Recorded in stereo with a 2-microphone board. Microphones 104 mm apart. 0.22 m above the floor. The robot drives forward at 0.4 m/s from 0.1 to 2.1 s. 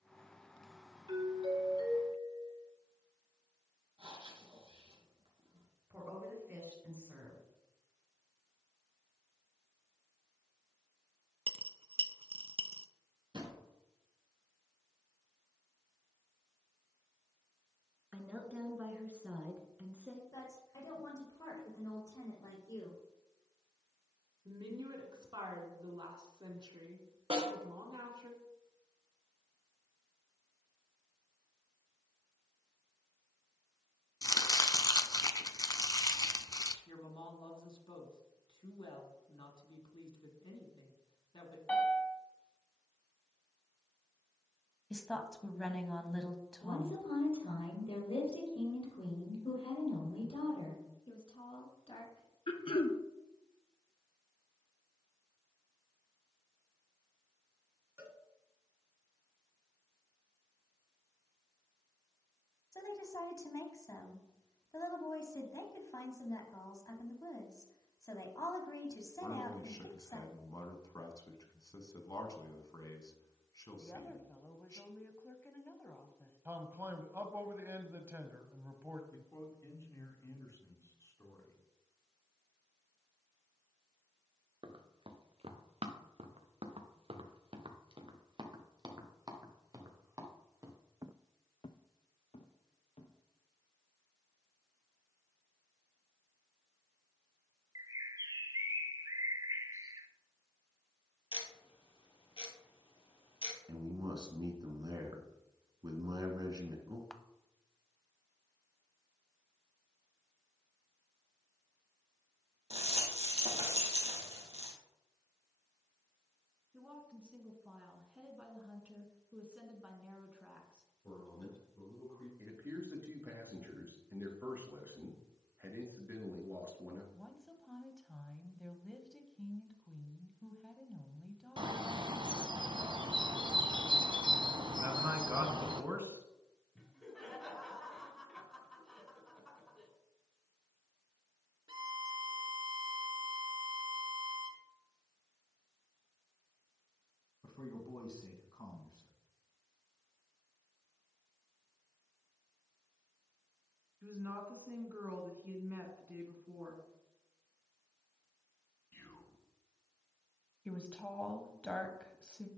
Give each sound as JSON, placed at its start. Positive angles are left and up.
{"t": 1.1, "sound": "a doorbell", "side_deg": -55, "distance_m": 3.5}
{"t": 4.0, "sound": "breathing", "side_deg": -55, "distance_m": 2.0}
{"t": 5.9, "sound": "a woman speaking", "side_deg": -20, "distance_m": 4.5}
{"t": 11.5, "sound": "a dropped coin", "side_deg": -75, "distance_m": 0.5}
{"t": 13.3, "sound": "a drawer", "side_deg": -50, "distance_m": 1.8}
{"t": 18.1, "sound": "a woman speaking", "side_deg": -15, "distance_m": 2.5}
{"t": 20.3, "sound": "a woman speaking", "side_deg": 40, "distance_m": 5.5}
{"t": 24.4, "sound": "a woman speaking", "side_deg": -50, "distance_m": 3.0}
{"t": 27.3, "sound": "a snare drum", "side_deg": -65, "distance_m": 3.5}
{"t": 34.2, "sound": "chopping", "side_deg": 35, "distance_m": 0.6}
{"t": 36.9, "sound": "a woman speaking", "side_deg": 55, "distance_m": 2.5}
{"t": 41.7, "sound": "a piano", "side_deg": 15, "distance_m": 1.8}
{"t": 44.9, "sound": "a woman speaking", "side_deg": 5, "distance_m": 1.4}
{"t": 46.6, "sound": "a woman speaking", "side_deg": 70, "distance_m": 5.0}
{"t": 51.1, "sound": "a woman speaking", "side_deg": 60, "distance_m": 2.5}
{"t": 52.5, "sound": "throat clearing", "side_deg": 65, "distance_m": 1.2}
{"t": 58.0, "sound": "a cowbell", "side_deg": -25, "distance_m": 1.7}
{"t": 62.7, "sound": "a woman speaking", "side_deg": 35, "distance_m": 1.8}
{"t": 69.2, "sound": "a man speaking", "side_deg": 40, "distance_m": 1.7}
{"t": 73.8, "sound": "a woman speaking", "side_deg": 20, "distance_m": 1.0}
{"t": 76.5, "sound": "a man speaking", "side_deg": -20, "distance_m": 1.0}
{"t": 79.1, "sound": "a man speaking", "side_deg": 30, "distance_m": 2.0}
{"t": 84.6, "sound": "running footsteps", "side_deg": -55, "distance_m": 1.7}
{"t": 91.0, "sound": "footsteps", "side_deg": -35, "distance_m": 0.7}
{"t": 97.8, "sound": "a bird", "side_deg": -35, "distance_m": 0.7}
{"t": 101.3, "sound": "ticking", "side_deg": 60, "distance_m": 1.8}
{"t": 103.7, "sound": "a man speaking", "side_deg": -45, "distance_m": 2.5}
{"t": 107.1, "sound": "a camera shutter", "side_deg": 5, "distance_m": 0.5}
{"t": 112.7, "sound": "a rattle", "side_deg": -85, "distance_m": 2.5}
{"t": 116.7, "sound": "a woman speaking", "side_deg": -10, "distance_m": 1.9}
{"t": 121.0, "sound": "a man speaking", "side_deg": 35, "distance_m": 4.0}
{"t": 122.4, "sound": "a man speaking", "side_deg": -20, "distance_m": 2.5}
{"t": 127.1, "sound": "a woman speaking", "side_deg": 5, "distance_m": 1.1}
{"t": 131.6, "sound": "a bird", "side_deg": -50, "distance_m": 0.7}
{"t": 134.8, "sound": "a man speaking", "side_deg": -25, "distance_m": 1.9}
{"t": 136.8, "sound": "laughter", "side_deg": 5, "distance_m": 3.0}
{"t": 141.7, "sound": "a violin", "side_deg": -45, "distance_m": 1.1}
{"t": 147.4, "sound": "a man speaking", "side_deg": 45, "distance_m": 1.6}
{"t": 154.0, "sound": "a woman speaking", "side_deg": -20, "distance_m": 2.5}
{"t": 158.9, "sound": "whispering", "side_deg": 20, "distance_m": 1.4}
{"t": 160.7, "sound": "a woman speaking", "side_deg": 10, "distance_m": 0.9}